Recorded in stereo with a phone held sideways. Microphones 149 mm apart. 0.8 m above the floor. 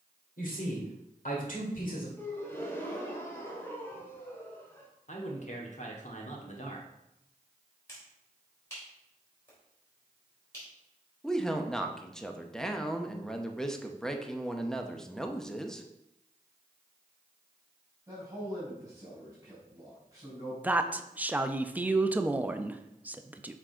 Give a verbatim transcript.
You see, I've two pieces of... I wouldn't care to try to climb up in the dark. We don't knock each other down and run the risk of breaking one another's noses. That whole end of the cellar is kept locked, so no... That shall ye feel to morn, said the Duke.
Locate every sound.
0.4 s a man speaking: 65° left (ahead or behind), 2.5 m
2.2 s a gasp: 15° left (ahead or behind), 1.6 m
5.1 s a man speaking: 50° left (ahead or behind), 1.6 m
7.9 s a finger snap: 15° left (ahead or behind), 4 m
11.2 s a woman speaking: 5° left (ahead or behind), 0.7 m
18.1 s a man speaking: 25° right (ahead or behind), 4 m
20.6 s a woman speaking: 10° right (ahead or behind), 0.5 m